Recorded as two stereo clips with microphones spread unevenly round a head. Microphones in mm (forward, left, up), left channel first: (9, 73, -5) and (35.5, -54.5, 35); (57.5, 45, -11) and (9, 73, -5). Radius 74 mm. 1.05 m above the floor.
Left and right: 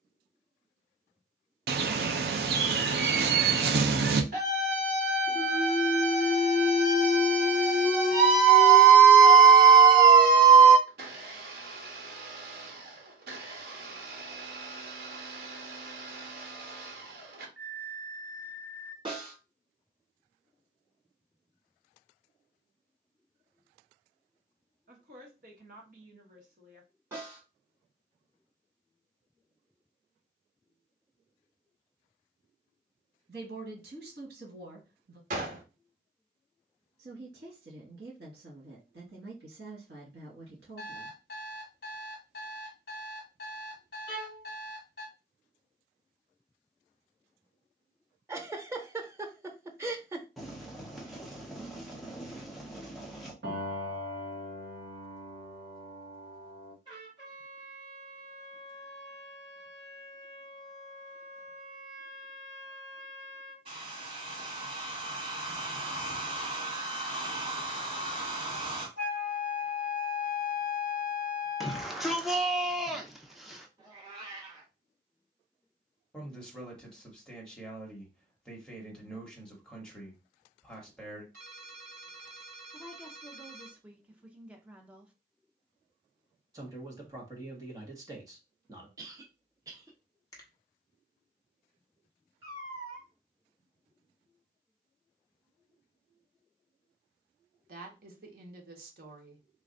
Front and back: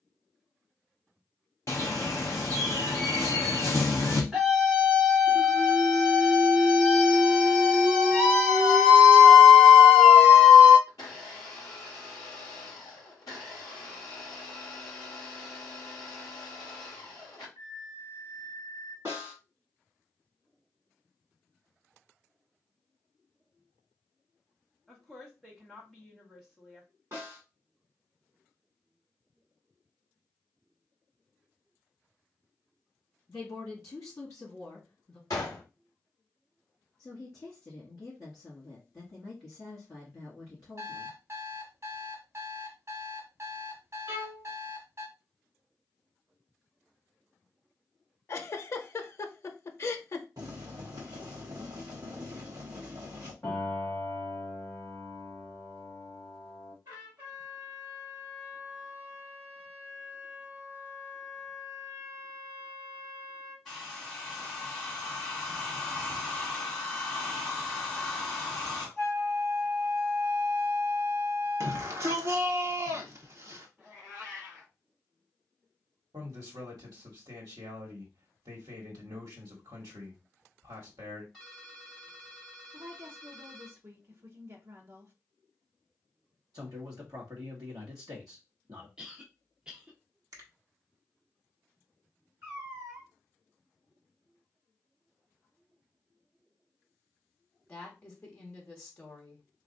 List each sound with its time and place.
1.7 s a bird: 95° right, 0.5 m
4.3 s a scream: 120° right, 1.9 m
10.9 s a blender: 95° right, 1.2 m
17.6 s a flute: 165° right, 0.8 m
19.1 s a snare drum: 140° right, 1.5 m
24.9 s a woman speaking: 115° right, 1.4 m
27.1 s a snare drum: 150° right, 2 m
33.3 s a woman speaking: 90° right, 1.7 m
35.3 s a gunshot: 75° right, 0.8 m
37.0 s a woman speaking: 90° right, 1.9 m
40.8 s an alarm clock: 135° left, 1.1 m
44.1 s a violin: 170° left, 1.3 m
48.3 s a giggle: 5° right, 0.7 m
50.4 s boiling: 175° right, 0.9 m
53.4 s a piano: 100° right, 1.9 m
56.9 s a trumpet: 140° right, 1.7 m
63.6 s a hair dryer: 120° right, 1.8 m
69.0 s a flute: 110° right, 1.5 m
71.6 s a shout: 175° left, 0.7 m
73.8 s a cat meowing: 135° right, 1.4 m
76.1 s a man speaking: 175° right, 1.3 m
81.3 s a ringtone: 115° right, 2 m
82.7 s a woman speaking: 175° right, 0.7 m
86.5 s a man speaking: 150° right, 1.1 m
89.0 s a cough: 145° right, 0.7 m
90.3 s a finger snap: 175° left, 0.8 m
92.4 s a cat meowing: 140° right, 2.5 m
97.7 s a woman speaking: 95° right, 1.1 m